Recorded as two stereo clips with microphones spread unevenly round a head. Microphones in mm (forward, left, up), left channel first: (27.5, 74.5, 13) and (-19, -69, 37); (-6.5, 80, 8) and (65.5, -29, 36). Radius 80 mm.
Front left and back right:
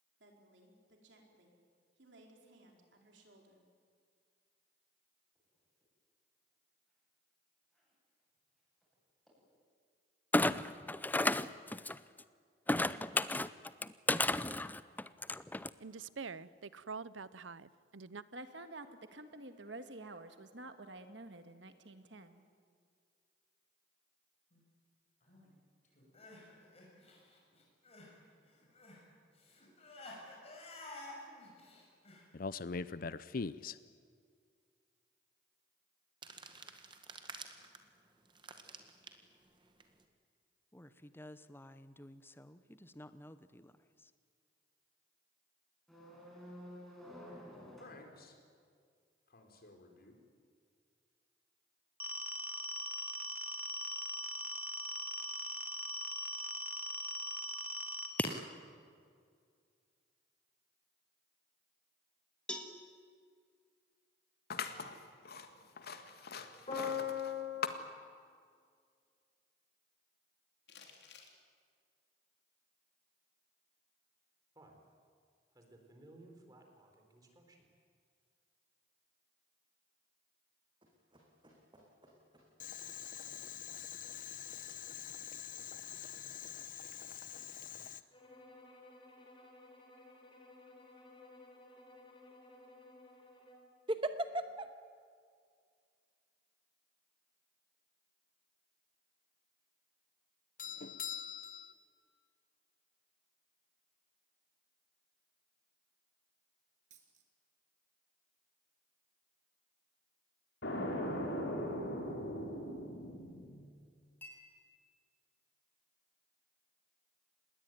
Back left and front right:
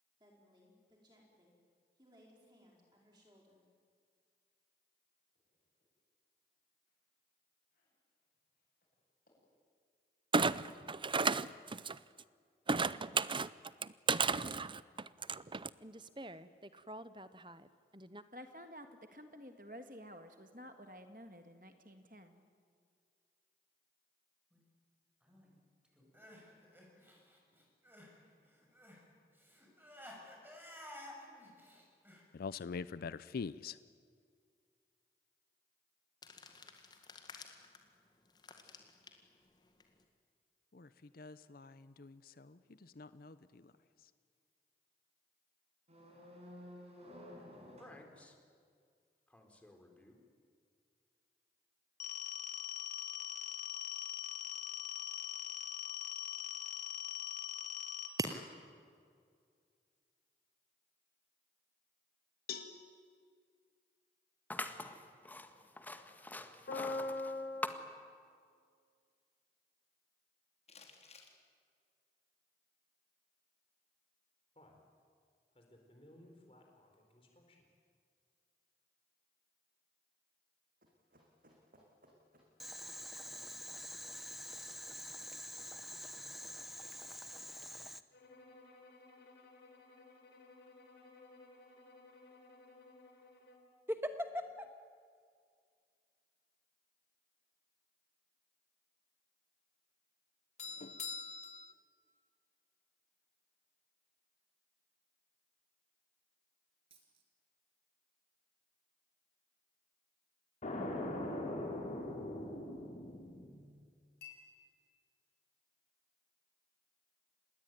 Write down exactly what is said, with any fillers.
Suddenly, but gently, he laid his hand on her shoulder. In despair, they crawled about the hive and did not. But I found out that the company of the Rosy Hours was not what I had known it in nineteen ten. I want to go. It also made for better fees. Or if he does lie in doing so, he does not know that he lies. Thanks, Conseil rebuked. Five has the familiar flat rocket construction.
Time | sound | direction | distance
0.2 | a woman speaking | 125° right | 5 m
5.3 | a zipper | 165° left | 9.5 m
10.3 | a clunk | 10° right | 0.5 m
15.8 | a woman speaking | 120° right | 0.8 m
18.3 | a woman speaking | 95° right | 1.8 m
24.5 | a man speaking | 25° left | 9 m
26.1 | crying | 15° left | 7 m
32.3 | a man speaking | 110° left | 0.5 m
36.2 | crumpling | 170° right | 1.9 m
40.7 | a woman speaking | 150° left | 1.0 m
45.9 | a squeak | 20° right | 6 m
47.8 | a man speaking | 40° left | 4.5 m
52.0 | a phone ringing | straight behind | 2 m
58.2 | breaking glass | 15° right | 2 m
62.5 | a cowbell | 160° left | 1.8 m
64.5 | scissors | 45° left | 1.7 m
66.7 | a piano | 130° left | 7.5 m
70.7 | crumpling | 80° left | 3.5 m
74.5 | a man speaking | 175° right | 4.5 m
80.8 | running footsteps | 50° right | 5.5 m
82.6 | boiling | 30° left | 1.0 m
88.1 | a violin | 135° left | 4 m
93.9 | a giggle | 105° right | 0.9 m
100.6 | a doorbell | 100° left | 1.6 m
106.9 | a dropped coin | 85° right | 2.5 m
110.6 | an explosion | 90° left | 5.5 m
114.2 | a clink | 150° left | 8 m